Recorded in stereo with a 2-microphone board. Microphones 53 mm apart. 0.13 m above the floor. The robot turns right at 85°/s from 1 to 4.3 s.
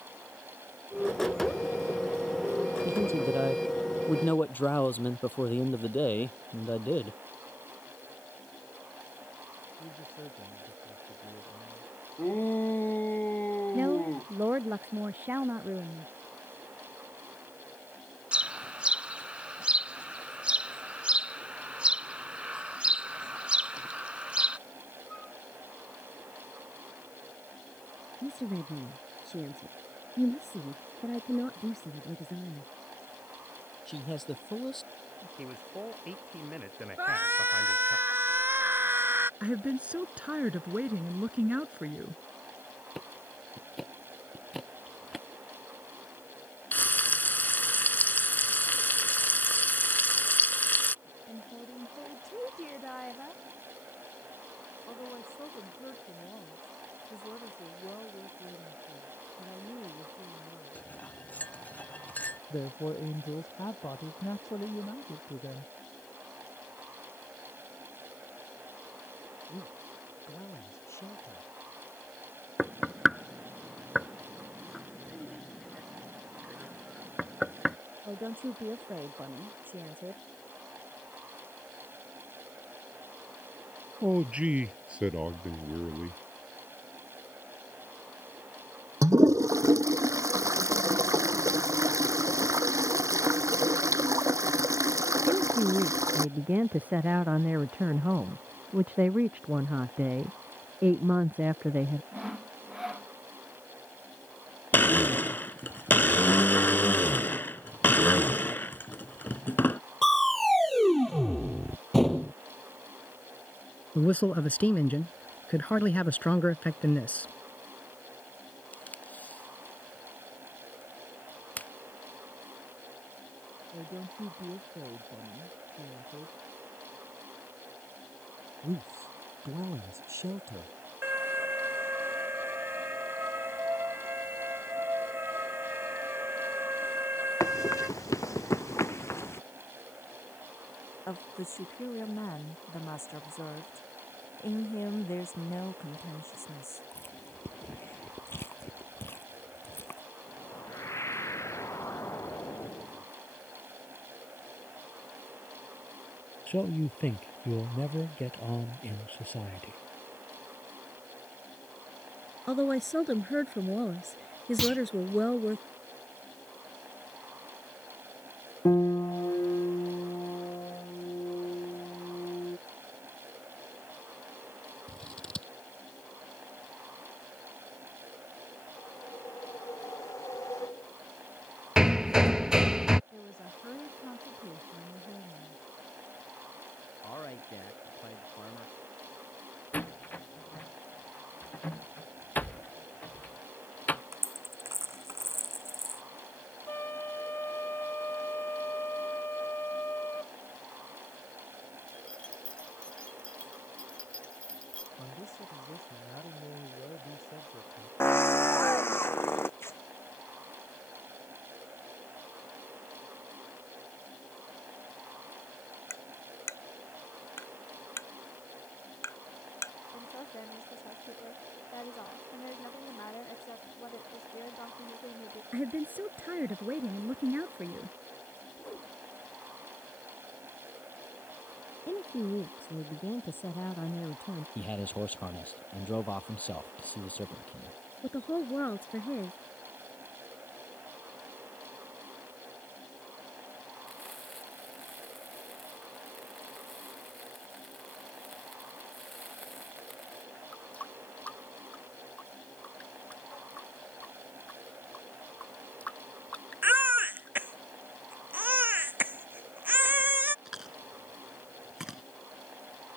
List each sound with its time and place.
2.9 s a man speaking: 85° right; by 7.2 s 35° left
9.8 s a man speaking: 45° left (ahead or behind)
12.2 s a shout: 35° left (ahead or behind)
13.7 s a woman speaking: 35° right (ahead or behind)
18.3 s a bird: 25° right (ahead or behind)
25.1 s a flute: 10° left (ahead or behind)
28.2 s a woman speaking: 5° left (ahead or behind)
33.9 s a man speaking: 5° left (ahead or behind)
35.4 s a man speaking: 20° right (ahead or behind)
37.0 s a shout: 45° right (ahead or behind)
39.4 s a woman speaking: 25° right (ahead or behind)
43.0 s ticking: centre (ahead or behind)
46.7 s frying: 35° left (ahead or behind)
51.0 s a woman speaking: 5° left (ahead or behind)
54.9 s a woman speaking: 50° left (ahead or behind)
60.8 s cutlery clinking: 30° left (ahead or behind)
62.5 s a man speaking: 80° left
69.5 s a man speaking: 60° left (ahead or behind)
72.6 s knocking: centre (ahead or behind)
78.0 s a woman speaking: 35° right (ahead or behind)
84.0 s a man speaking: 25° right (ahead or behind)
89.0 s a toilet flushing: 80° right
95.3 s a woman speaking: 30° right (ahead or behind)
102.1 s sawing: 10° right (ahead or behind)
104.7 s a blender: 40° left (ahead or behind)
110.0 s crushing: 5° left (ahead or behind)
114.0 s a man speaking: 30° left (ahead or behind)
118.7 s tape being pulled: 30° left (ahead or behind)
123.7 s a woman speaking: 30° right (ahead or behind)
128.6 s a man speaking: 60° right (ahead or behind)
131.0 s an alarm: 45° right (ahead or behind)
137.4 s running footsteps: 80° left; by 139.4 s 50° left (ahead or behind)
141.1 s a woman speaking: 55° left (ahead or behind)
146.9 s chewing: 45° left (ahead or behind)
150.3 s a whoosh: 60° left (ahead or behind)
156.5 s a man speaking: 30° left (ahead or behind)
162.5 s a woman speaking: 5° left (ahead or behind)
164.6 s a clunk: 5° left (ahead or behind)
168.7 s a piano: 80° left
174.9 s scissors: 20° left (ahead or behind)
178.8 s a whoosh: 80° left
181.8 s hammering: 15° right (ahead or behind)
183.1 s a woman speaking: 20° left (ahead or behind)
187.0 s a man speaking: 50° left (ahead or behind)
189.7 s a door slam: 30° left (ahead or behind)
194.1 s a dropped coin: 55° right (ahead or behind)
196.7 s a flute: 45° left (ahead or behind)
201.9 s keys jangling: 20° left (ahead or behind)
205.0 s a man speaking: 70° left (ahead or behind)
208.0 s a drill: 45° left (ahead or behind)
209.6 s tearing paper: 50° left (ahead or behind)
215.9 s tapping: 55° left (ahead or behind)
219.9 s a woman speaking: 75° left (ahead or behind)
225.5 s a woman speaking: 35° right (ahead or behind)
228.6 s a whoosh: 35° left (ahead or behind)
231.9 s a woman speaking: 45° left (ahead or behind)
234.6 s a man speaking: 30° left (ahead or behind)
238.0 s a woman speaking: 40° left (ahead or behind)
243.9 s frying: 5° left (ahead or behind)
250.3 s a running tap: 25° left (ahead or behind)
256.6 s a baby crying: 40° right (ahead or behind)
260.4 s chewing: 10° right (ahead or behind)